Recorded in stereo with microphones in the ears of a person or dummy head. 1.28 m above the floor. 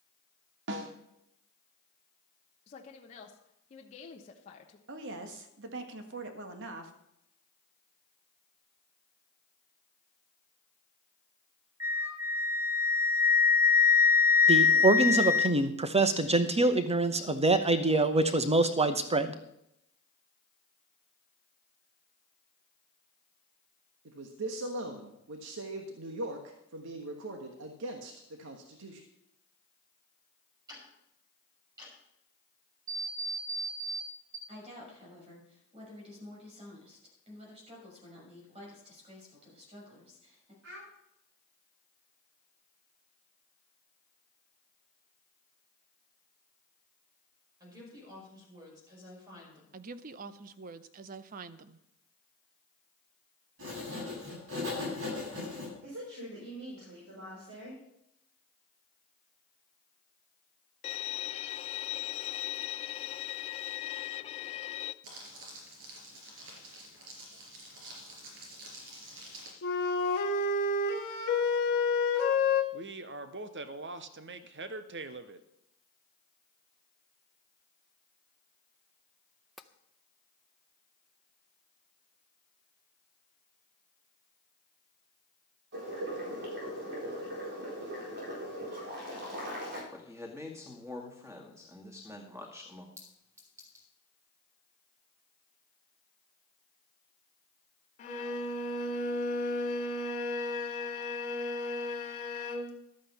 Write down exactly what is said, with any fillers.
Just like anyone else, he would gaily set fire to... Oh yes, the bank can afford it well enough. The organs of opinion professed a genteel ignorance of that idea which was most widespread. It was this alone which saved New York from being recorded against the Constitution. I doubt, however, whether it is more dishonest, and whether struggles were not made quite as disgraceful to the strugglers. And I give the author's words as I find them. I give the author's words as I find them. Is it true that you need to leave the monastery? We are both at a loss to make head or tail of it. Had made some warm friends, and this meant much among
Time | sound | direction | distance
0.7 | a snare drum | 65° right (ahead or behind) | 1.4 m
2.7 | a woman speaking | 40° left (ahead or behind) | 1.1 m
4.9 | a woman speaking | 70° right (ahead or behind) | 1.6 m
11.8 | a flute | 15° right (ahead or behind) | 0.7 m
14.5 | a man speaking | 35° right (ahead or behind) | 0.8 m
24.1 | a man speaking | 75° right (ahead or behind) | 1.2 m
30.7 | ticking | 20° right (ahead or behind) | 5.5 m
32.9 | an alarm clock | 45° right (ahead or behind) | 2.5 m
34.5 | a woman speaking | 35° right (ahead or behind) | 6.5 m
40.6 | a child speaking | 70° right (ahead or behind) | 8 m
47.6 | a woman speaking | 20° right (ahead or behind) | 6 m
49.7 | a woman speaking | 45° right (ahead or behind) | 0.7 m
53.6 | writing | 75° right (ahead or behind) | 8 m
55.8 | a woman speaking | 75° right (ahead or behind) | 5 m
60.8 | a violin | 40° left (ahead or behind) | 0.5 m
65.0 | crumpling | 70° right (ahead or behind) | 4 m
69.6 | a flute | 60° left (ahead or behind) | 2.0 m
72.7 | a man speaking | 55° right (ahead or behind) | 0.9 m
79.6 | tapping | 5° left (ahead or behind) | 0.6 m
85.7 | boiling | 60° right (ahead or behind) | 4.5 m
89.9 | a man speaking | 10° right (ahead or behind) | 2 m
93.0 | a clink | 15° right (ahead or behind) | 2.5 m
98.0 | a violin | 40° left (ahead or behind) | 1.6 m